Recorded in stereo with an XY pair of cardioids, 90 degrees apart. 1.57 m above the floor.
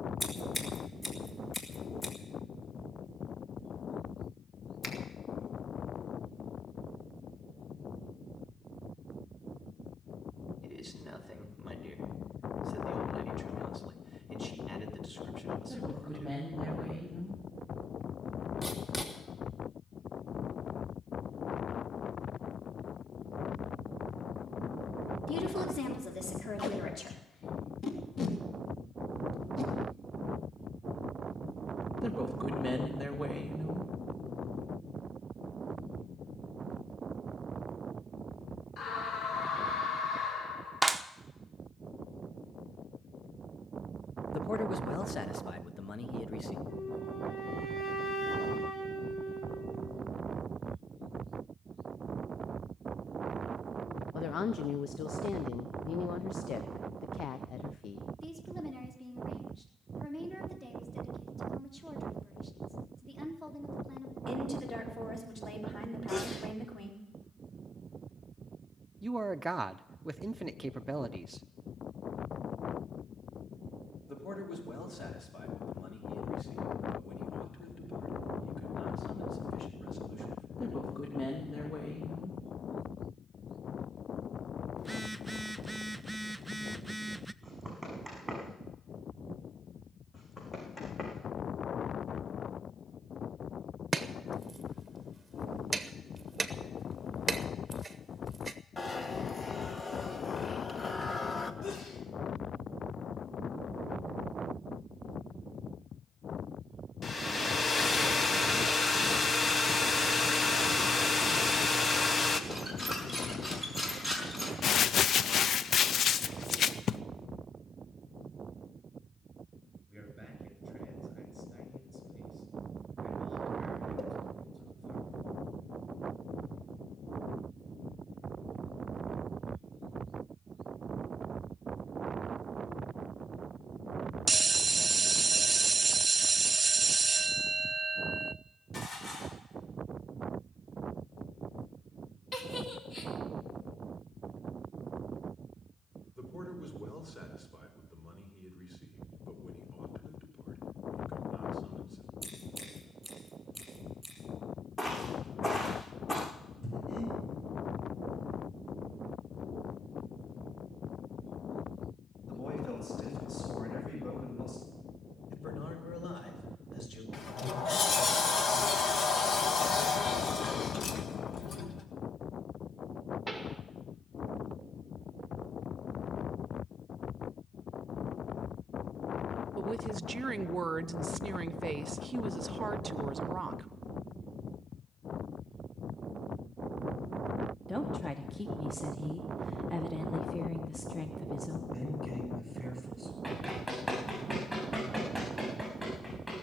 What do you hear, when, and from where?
0.2 s scissors: 25° left, 3 m
4.8 s a finger snap: 30° left, 3 m
10.6 s a man speaking: 5° left, 4 m
15.7 s a woman speaking: 15° right, 8.5 m
18.6 s writing: 5° left, 3 m
25.3 s a woman speaking: 60° left, 4.5 m
26.6 s tape being pulled: 50° left, 3 m
32.0 s a woman speaking: 15° right, 2 m
38.8 s a scream: 65° left, 1.3 m
40.8 s a clap: 15° right, 0.9 m
44.3 s a man speaking: 50° left, 1.0 m
46.7 s a flute: 40° left, 5.5 m
54.1 s a woman speaking: 65° left, 0.6 m
58.2 s a woman speaking: 15° left, 4 m
64.3 s a woman speaking: 35° left, 5 m
66.1 s a sneeze: 35° left, 2.5 m
69.0 s a man speaking: 25° right, 0.6 m
74.1 s a man speaking: 50° left, 4.5 m
80.6 s a woman speaking: 45° left, 2.5 m
84.8 s a phone buzzing: 10° right, 0.5 m
87.4 s running footsteps: 10° right, 6 m
90.1 s running footsteps: 30° left, 6.5 m
93.9 s chopping: 30° right, 1.0 m
98.8 s a zipper: 25° left, 1.3 m
101.6 s a sneeze: 60° left, 5.5 m
107.0 s a hair dryer: 35° left, 1.3 m
112.5 s a squeak: 20° left, 4.5 m
114.6 s crumpling: 60° left, 0.5 m
119.9 s a man speaking: 10° right, 9 m
124.0 s a pop: 10° left, 2.5 m
134.3 s a bell: 40° right, 0.6 m
138.7 s dishes clattering: 35° left, 4 m
142.3 s a giggle: 35° left, 3 m
146.2 s a man speaking: 15° left, 5 m
152.2 s scissors: 10° right, 7.5 m
154.8 s footsteps: 15° left, 7.5 m
156.6 s breathing: 5° left, 7 m
162.3 s a man speaking: 45° left, 7 m
165.3 s a man speaking: 65° left, 6.5 m
167.1 s a sliding door: 65° left, 1.6 m
173.3 s a pop: 5° right, 2 m
179.6 s a woman speaking: 45° right, 0.7 m
187.7 s a woman speaking: 5° left, 1.1 m
191.7 s a man speaking: 10° right, 8 m
193.2 s running footsteps: 5° right, 7.5 m